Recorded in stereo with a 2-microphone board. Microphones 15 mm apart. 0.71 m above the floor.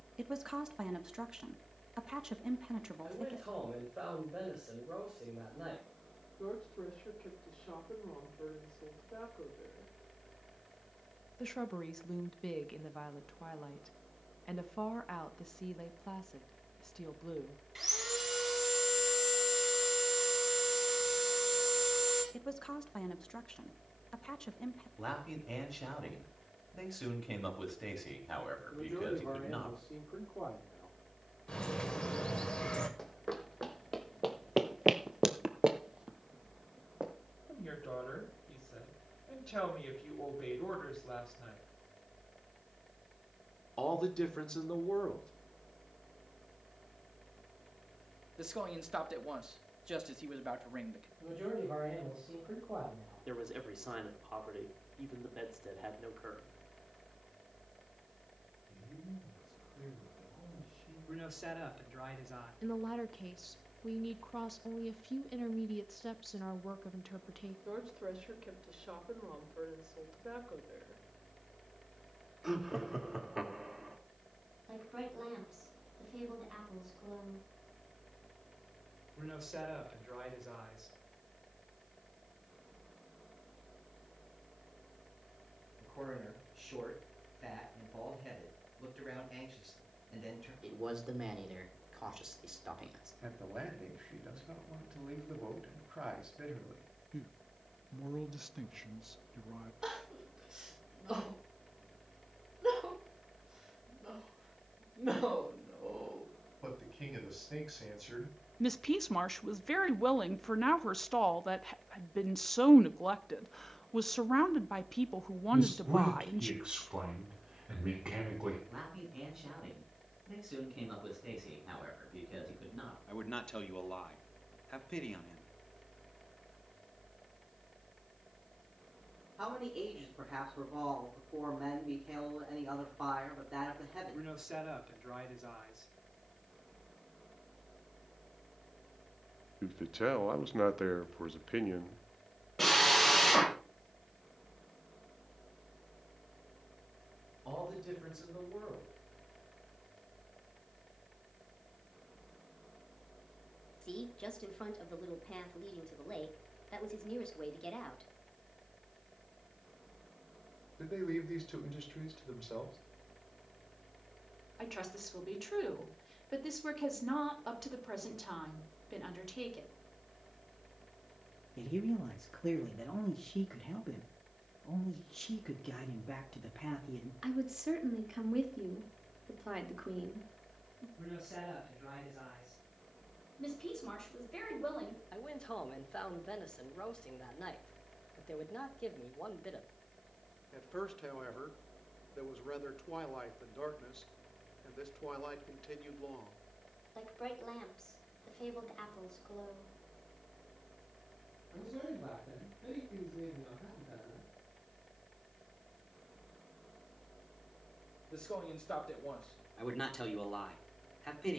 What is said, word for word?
It was caused by an obstruction, a patch of impenetrable I went thicket. home and found venison roasting that night. George Thresher kept his shop in Romford and sold tobacco there. The shrubberies loomed big in the violet twilight, and afar out the sea lay placid, steel blue. It was caused by an obstruction, a patch of impenetrable. Laughing and shouting. They soon came up with Stacy, however, the because he could not. Seem pretty quiet now. "Come here, daughter," he said, "and tell me if you obeyed orders last night." All the difference in the world. The scullion stopped at once, just as he was about to ring the... The majority of our animals seem pretty quiet now. There was every sign of poverty. Even the bedstead had no curtain. The evening was clear with the only sheep. Bruno sat up and dried his eye. In the latter case, we need cross only a few intermediate steps in our work of interpretation. George Thresher kept his shop in Romford and sold tobacco there. Like bright lamps, the fabled apples glow. Bruno sat up and dried his eyes. The coroner, short, fat, and bald-headed, looked around anxiously, and then turned. It was the man-eater, cautiously stopping us. At the landing, she does not want to leave the boat and cries bitterly. Here, moral distinctions derive... No. No. No. No, no. But the king of the snakes answered. Miss Peasemarsh was very willing, for now her stall, that had been so neglected, was surrounded by people who wanted Miss to buy. And she exclaimed, and mechanically... Laughing and shouting. They soon came up with Stacy, however, because he could not... I would not tell you a lie. Have pity on him. How many ages perhaps revolve before men beheld any other fire but that of the heavens? Bruno sat up and dried his eyes. Truth to tell, I was not there for his opinion. All the difference in the world. See, just in front of the little path leading to the lake, that was his nearest way to get out. Did they leave these two industries to themselves? I trust this will be true, but this work has not, up to the present time, been undertaken. Yet he realized clearly that only she could help him. Only she could guide him back to the path he had... I would certainly come with you, replied the queen. Bruno sat up and dried his eyes. Miss Peasemarsh was very willing. I went home and found venison roasting that night, but they would not give me one bit of it. At first, however, there was rather twilight than darkness, and this twilight continued long. Like bright lamps, the fabled apples glow. I'm sorry about that. Many things made me unhappy that night. The scullion stopped at once. I would not tell you a lie. Have pity.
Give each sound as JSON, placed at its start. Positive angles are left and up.
{"t": 0.2, "sound": "a woman speaking", "side_deg": -40, "distance_m": 1.3}
{"t": 3.0, "sound": "a man speaking", "side_deg": -35, "distance_m": 4.0}
{"t": 6.4, "sound": "a woman speaking", "side_deg": 70, "distance_m": 2.5}
{"t": 11.4, "sound": "a woman speaking", "side_deg": 30, "distance_m": 0.9}
{"t": 17.8, "sound": "sawing", "side_deg": -20, "distance_m": 4.0}
{"t": 22.3, "sound": "a woman speaking", "side_deg": 40, "distance_m": 0.9}
{"t": 25.0, "sound": "a man speaking", "side_deg": 5, "distance_m": 3.0}
{"t": 28.7, "sound": "a man speaking", "side_deg": 30, "distance_m": 2.0}
{"t": 31.5, "sound": "a bird", "side_deg": 70, "distance_m": 1.5}
{"t": 33.0, "sound": "running footsteps", "side_deg": 25, "distance_m": 1.8}
{"t": 37.5, "sound": "a woman speaking", "side_deg": 40, "distance_m": 3.5}
{"t": 43.8, "sound": "a man speaking", "side_deg": 55, "distance_m": 1.5}
{"t": 48.4, "sound": "a man speaking", "side_deg": -45, "distance_m": 1.4}
{"t": 51.2, "sound": "a man speaking", "side_deg": -50, "distance_m": 5.5}
{"t": 53.3, "sound": "a man speaking", "side_deg": -45, "distance_m": 2.5}
{"t": 58.7, "sound": "a man speaking", "side_deg": -5, "distance_m": 9.0}
{"t": 61.1, "sound": "a man speaking", "side_deg": -25, "distance_m": 2.5}
{"t": 62.6, "sound": "a woman speaking", "side_deg": 5, "distance_m": 0.6}
{"t": 67.7, "sound": "a woman speaking", "side_deg": -55, "distance_m": 2.5}
{"t": 72.4, "sound": "laughter", "side_deg": -25, "distance_m": 2.0}
{"t": 74.7, "sound": "a woman speaking", "side_deg": -20, "distance_m": 8.0}
{"t": 79.2, "sound": "a man speaking", "side_deg": -20, "distance_m": 3.0}
{"t": 85.8, "sound": "a man speaking", "side_deg": 0, "distance_m": 8.0}
{"t": 90.6, "sound": "a man speaking", "side_deg": -35, "distance_m": 2.5}
{"t": 93.2, "sound": "a man speaking", "side_deg": -65, "distance_m": 3.5}
{"t": 97.1, "sound": "a man speaking", "side_deg": -20, "distance_m": 0.7}
{"t": 99.8, "sound": "crying", "side_deg": -45, "distance_m": 7.5}
{"t": 106.6, "sound": "a man speaking", "side_deg": -5, "distance_m": 5.5}
{"t": 108.6, "sound": "a woman speaking", "side_deg": 20, "distance_m": 0.6}
{"t": 115.5, "sound": "a man speaking", "side_deg": -70, "distance_m": 5.0}
{"t": 118.7, "sound": "a man speaking", "side_deg": -20, "distance_m": 9.0}
{"t": 123.1, "sound": "a man speaking", "side_deg": 50, "distance_m": 1.3}
{"t": 129.4, "sound": "a man speaking", "side_deg": -45, "distance_m": 2.5}
{"t": 134.1, "sound": "a man speaking", "side_deg": -40, "distance_m": 2.0}
{"t": 139.6, "sound": "a man speaking", "side_deg": -20, "distance_m": 0.8}
{"t": 142.6, "sound": "a drill", "side_deg": 15, "distance_m": 7.5}
{"t": 147.4, "sound": "a man speaking", "side_deg": -25, "distance_m": 9.5}
{"t": 153.8, "sound": "a woman speaking", "side_deg": 60, "distance_m": 1.5}
{"t": 160.8, "sound": "a man speaking", "side_deg": 20, "distance_m": 3.0}
{"t": 164.6, "sound": "a woman speaking", "side_deg": 10, "distance_m": 2.5}
{"t": 171.6, "sound": "a man speaking", "side_deg": 20, "distance_m": 1.2}
{"t": 177.2, "sound": "a woman speaking", "side_deg": -25, "distance_m": 2.0}
{"t": 181.0, "sound": "a man speaking", "side_deg": -35, "distance_m": 9.0}
{"t": 183.4, "sound": "a woman speaking", "side_deg": 35, "distance_m": 3.5}
{"t": 185.1, "sound": "a man speaking", "side_deg": 70, "distance_m": 1.7}
{"t": 190.5, "sound": "a man speaking", "side_deg": 30, "distance_m": 1.7}
{"t": 196.9, "sound": "a woman speaking", "side_deg": 35, "distance_m": 3.5}
{"t": 201.5, "sound": "a man speaking", "side_deg": -15, "distance_m": 7.0}
{"t": 208.1, "sound": "a man speaking", "side_deg": 70, "distance_m": 3.5}
{"t": 209.6, "sound": "a man speaking", "side_deg": 30, "distance_m": 2.0}